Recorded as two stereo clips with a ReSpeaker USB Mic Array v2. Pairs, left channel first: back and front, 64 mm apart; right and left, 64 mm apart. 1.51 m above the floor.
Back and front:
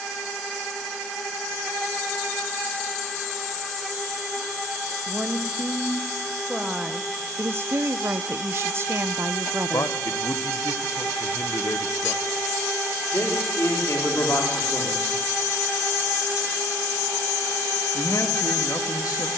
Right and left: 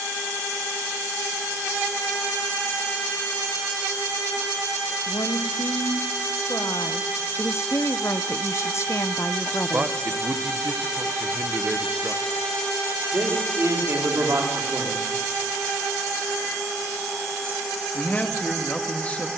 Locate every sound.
5.1 s a woman speaking: 75° right, 1.2 m
7.4 s a woman speaking: 45° right, 0.7 m
9.7 s a man speaking: 150° left, 1.4 m
13.1 s a man speaking: 135° left, 4 m
17.9 s a man speaking: 155° right, 1.8 m